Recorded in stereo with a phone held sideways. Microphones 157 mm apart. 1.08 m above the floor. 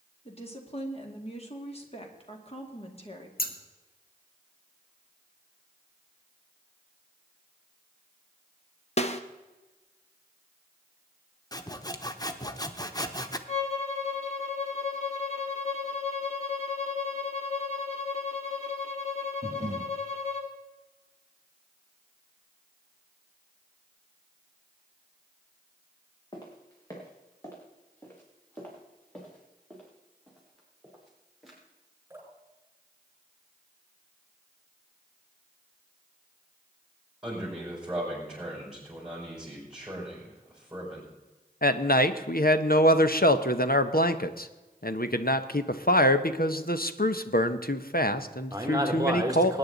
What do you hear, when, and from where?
0.2 s a woman speaking: 40° left (ahead or behind), 2 m
3.4 s scissors: 70° left (ahead or behind), 1.5 m
9.0 s a snare drum: 45° left (ahead or behind), 0.9 m
11.5 s sawing: 25° left (ahead or behind), 0.9 m
13.5 s a violin: 45° left (ahead or behind), 1.6 m
19.4 s breathing: 50° right (ahead or behind), 1.3 m
26.3 s footsteps: 30° left (ahead or behind), 4 m; by 31.6 s centre (ahead or behind), 6 m
32.1 s dripping: 15° right (ahead or behind), 6.5 m
37.2 s a man speaking: 5° right (ahead or behind), 6 m
41.6 s a man speaking: 70° left (ahead or behind), 0.9 m
48.5 s a man speaking: 25° right (ahead or behind), 1.8 m